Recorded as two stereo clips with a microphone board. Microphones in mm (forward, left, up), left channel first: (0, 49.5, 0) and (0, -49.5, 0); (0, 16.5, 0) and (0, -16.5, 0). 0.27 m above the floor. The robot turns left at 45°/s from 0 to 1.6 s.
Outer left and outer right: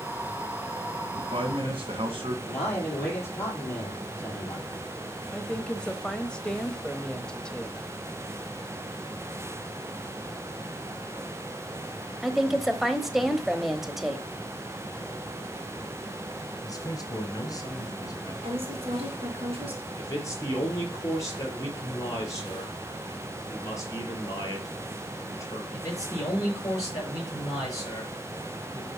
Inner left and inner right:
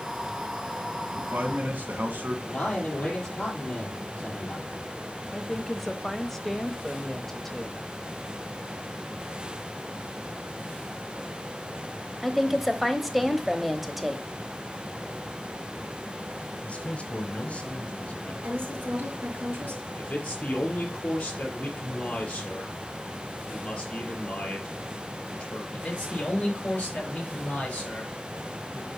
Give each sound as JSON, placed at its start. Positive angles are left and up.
{"t": 1.1, "sound": "a man speaking", "side_deg": -55, "distance_m": 2.0}
{"t": 2.5, "sound": "a man speaking", "side_deg": 20, "distance_m": 5.5}
{"t": 5.3, "sound": "a woman speaking", "side_deg": 10, "distance_m": 0.9}
{"t": 12.2, "sound": "a woman speaking", "side_deg": 0, "distance_m": 1.0}
{"t": 16.6, "sound": "a man speaking", "side_deg": 35, "distance_m": 1.8}
{"t": 18.4, "sound": "a woman speaking", "side_deg": -65, "distance_m": 3.5}
{"t": 20.0, "sound": "a man speaking", "side_deg": 30, "distance_m": 4.5}
{"t": 25.7, "sound": "a man speaking", "side_deg": 35, "distance_m": 5.5}